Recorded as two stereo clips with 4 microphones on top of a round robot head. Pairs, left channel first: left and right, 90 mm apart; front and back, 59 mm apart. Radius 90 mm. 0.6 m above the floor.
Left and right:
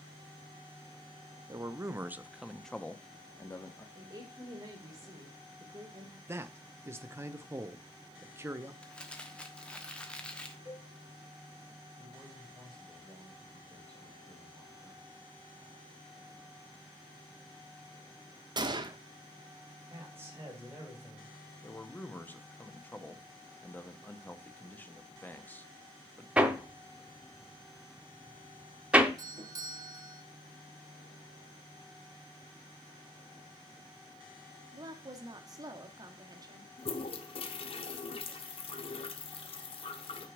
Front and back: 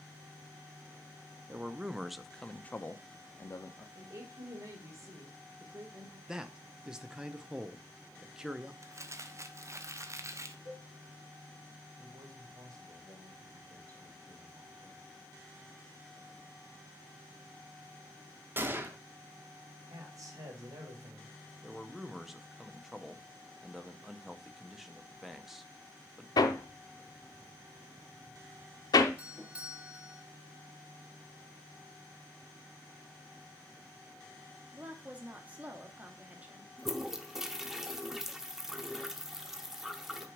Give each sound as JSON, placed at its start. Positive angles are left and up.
{"t": 1.5, "sound": "a man speaking", "azimuth_deg": -120, "distance_m": 0.7}
{"t": 4.0, "sound": "a woman speaking", "azimuth_deg": -145, "distance_m": 1.5}
{"t": 6.3, "sound": "a man speaking", "azimuth_deg": -110, "distance_m": 0.6}
{"t": 8.8, "sound": "crumpling", "azimuth_deg": 165, "distance_m": 1.1}
{"t": 10.7, "sound": "a cowbell", "azimuth_deg": -165, "distance_m": 1.8}
{"t": 12.0, "sound": "a man speaking", "azimuth_deg": 170, "distance_m": 3.0}
{"t": 18.6, "sound": "a gunshot", "azimuth_deg": -125, "distance_m": 0.9}
{"t": 19.9, "sound": "a man speaking", "azimuth_deg": -155, "distance_m": 3.0}
{"t": 21.6, "sound": "a man speaking", "azimuth_deg": 100, "distance_m": 0.9}
{"t": 26.4, "sound": "hammering", "azimuth_deg": -10, "distance_m": 0.9}
{"t": 29.2, "sound": "a doorbell", "azimuth_deg": -115, "distance_m": 1.5}
{"t": 34.7, "sound": "a woman speaking", "azimuth_deg": -120, "distance_m": 1.6}
{"t": 36.8, "sound": "a toilet flushing", "azimuth_deg": 100, "distance_m": 1.1}